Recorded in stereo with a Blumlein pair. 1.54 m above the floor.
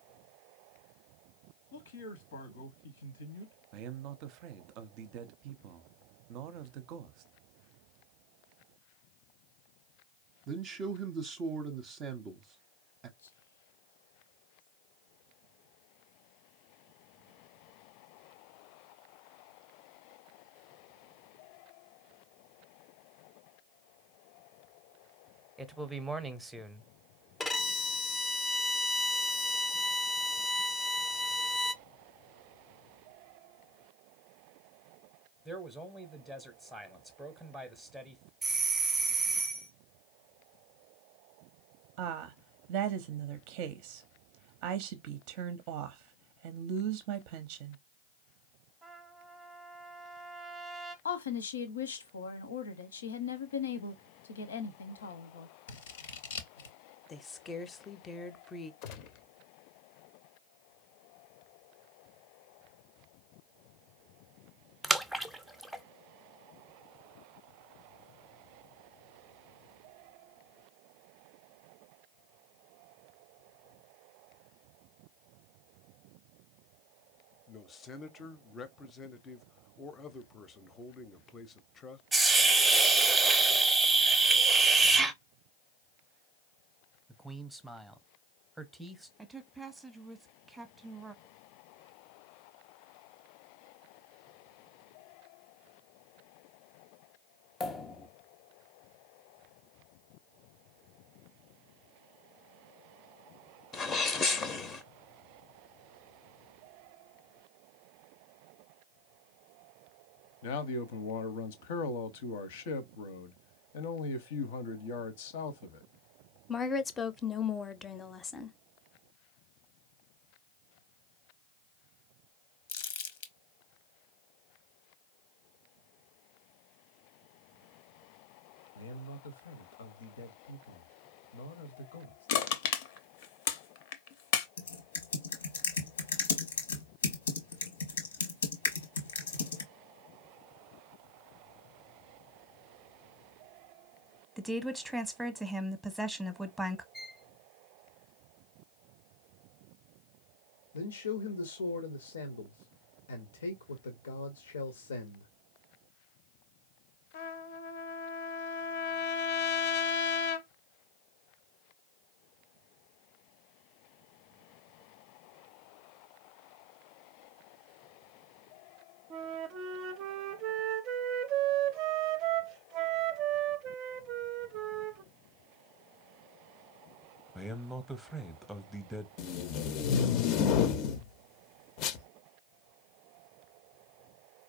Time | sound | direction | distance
1.7 | a man speaking | 70° left | 0.8 m
3.7 | a man speaking | 40° right | 0.6 m
10.5 | a man speaking | 30° right | 0.6 m
13.2 | whispering | 70° left | 0.8 m
25.6 | a man speaking | 10° right | 0.7 m
27.4 | a violin | 5° left | 0.5 m
35.5 | a man speaking | 5° left | 0.7 m
38.4 | a doorbell | 15° right | 0.8 m
42.0 | a woman speaking | 45° right | 0.5 m
48.8 | a trumpet | 10° right | 0.8 m
51.0 | a woman speaking | 70° left | 0.8 m
55.7 | scissors | 60° left | 0.7 m
57.1 | a woman speaking | 20° left | 0.6 m
58.8 | a gunshot | 40° left | 0.6 m
64.8 | a splash | 5° right | 0.5 m
77.5 | a man speaking | 20° left | 0.6 m
82.1 | a hiss | 10° right | 0.7 m
87.1 | a man speaking | straight ahead | 0.8 m
89.2 | a woman speaking | 10° right | 0.9 m
97.6 | a pop | 20° left | 0.5 m
103.7 | a sneeze | 20° left | 0.6 m
110.4 | a man speaking | 55° left | 0.7 m
116.5 | a woman speaking | 20° left | 0.6 m
122.7 | crumpling | 55° left | 0.7 m
128.8 | a man speaking | 65° left | 0.7 m
132.3 | crushing | 50° left | 0.6 m
134.6 | typing on a keyboard | 65° left | 0.8 m
144.4 | a woman speaking | 5° right | 0.9 m
146.9 | a violin | 5° right | 0.8 m
150.7 | a man speaking | 70° left | 0.6 m
157.1 | a trumpet | 55° left | 0.6 m
169.1 | a flute | 35° right | 0.5 m
177.3 | a man speaking | straight ahead | 0.8 m
179.2 | tape being pulled | 40° left | 0.5 m